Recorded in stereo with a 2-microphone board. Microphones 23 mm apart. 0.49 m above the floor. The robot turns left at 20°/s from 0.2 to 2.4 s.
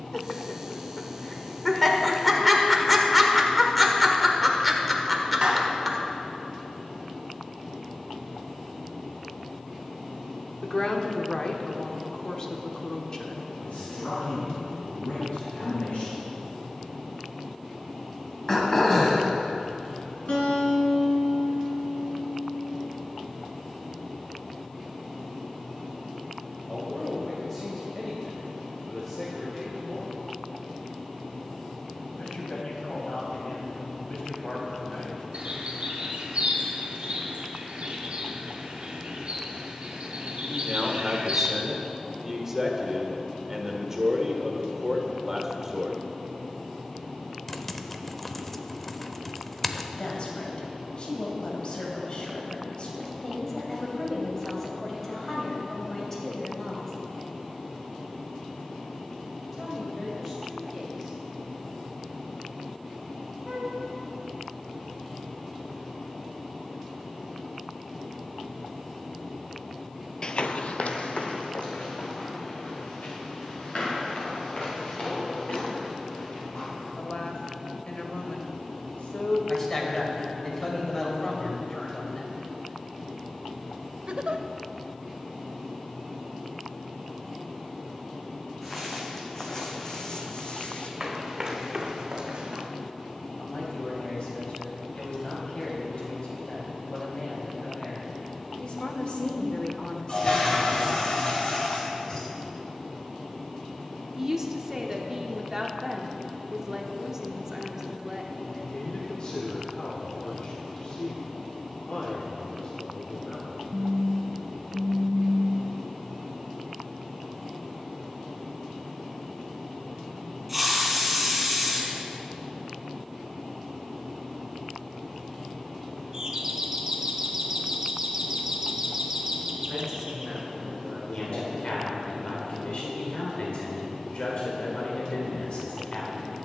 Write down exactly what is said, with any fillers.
The ground to the right along the course of the Corruccia. Striking great animation. A whirlwind seems anything for the segregated world. Mister Benny called out to him, Mister Barton tonight. We now have the Senate, the Executive, and the majority of the Court of Last Resort. That's right. She won't let them serve those short-lived swift things or ever proving themselves according to higher or more interior laws. Tell me, there's two cakes. I staggered up, and tugging the metal from him, turned on the net. Unlike the ordinary Spencer, it was not carried between two men, but a man with no hair. These farmers seem very honest. He used to say that being without them was like losing his arms and leg. He came to consider how far he should proceed. I found myself overwhelmed. Francis came out from the door of the emptied cabin and got the condition he now intended, judged that nobody had been there since the captain.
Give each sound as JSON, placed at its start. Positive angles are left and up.
{"t": 0.1, "sound": "laughter", "side_deg": 35, "distance_m": 1.7}
{"t": 5.4, "sound": "a clap", "side_deg": -40, "distance_m": 2.5}
{"t": 10.6, "sound": "a woman speaking", "side_deg": 35, "distance_m": 1.2}
{"t": 13.6, "sound": "a man speaking", "side_deg": 80, "distance_m": 5.0}
{"t": 18.5, "sound": "throat clearing", "side_deg": 15, "distance_m": 2.5}
{"t": 20.3, "sound": "a guitar", "side_deg": 70, "distance_m": 4.0}
{"t": 26.7, "sound": "a man speaking", "side_deg": 10, "distance_m": 1.9}
{"t": 32.2, "sound": "a man speaking", "side_deg": 45, "distance_m": 3.5}
{"t": 35.3, "sound": "a bird", "side_deg": -55, "distance_m": 2.5}
{"t": 40.5, "sound": "a man speaking", "side_deg": -20, "distance_m": 1.7}
{"t": 47.5, "sound": "typing on a keyboard", "side_deg": 15, "distance_m": 0.7}
{"t": 50.0, "sound": "a woman speaking", "side_deg": 45, "distance_m": 2.5}
{"t": 53.0, "sound": "a woman speaking", "side_deg": 20, "distance_m": 3.0}
{"t": 59.5, "sound": "a woman speaking", "side_deg": 10, "distance_m": 2.0}
{"t": 63.5, "sound": "a flute", "side_deg": -15, "distance_m": 2.5}
{"t": 70.2, "sound": "running footsteps", "side_deg": 35, "distance_m": 0.6}
{"t": 77.0, "sound": "a woman speaking", "side_deg": 55, "distance_m": 1.8}
{"t": 79.5, "sound": "a man speaking", "side_deg": 20, "distance_m": 2.5}
{"t": 84.1, "sound": "a giggle", "side_deg": -60, "distance_m": 0.6}
{"t": 88.6, "sound": "footsteps", "side_deg": 15, "distance_m": 2.5}
{"t": 91.0, "sound": "running footsteps", "side_deg": -30, "distance_m": 2.5}
{"t": 93.4, "sound": "a man speaking", "side_deg": 60, "distance_m": 3.5}
{"t": 98.6, "sound": "a woman speaking", "side_deg": 50, "distance_m": 1.5}
{"t": 100.1, "sound": "a toilet flushing", "side_deg": 40, "distance_m": 2.5}
{"t": 104.2, "sound": "a woman speaking", "side_deg": -20, "distance_m": 1.1}
{"t": 108.4, "sound": "a man speaking", "side_deg": 45, "distance_m": 1.4}
{"t": 113.7, "sound": "a phone buzzing", "side_deg": -20, "distance_m": 3.0}
{"t": 120.5, "sound": "a hiss", "side_deg": -10, "distance_m": 3.5}
{"t": 126.1, "sound": "a doorbell", "side_deg": -30, "distance_m": 1.5}
{"t": 129.7, "sound": "a man speaking", "side_deg": -5, "distance_m": 4.0}
{"t": 131.1, "sound": "a man speaking", "side_deg": 55, "distance_m": 1.9}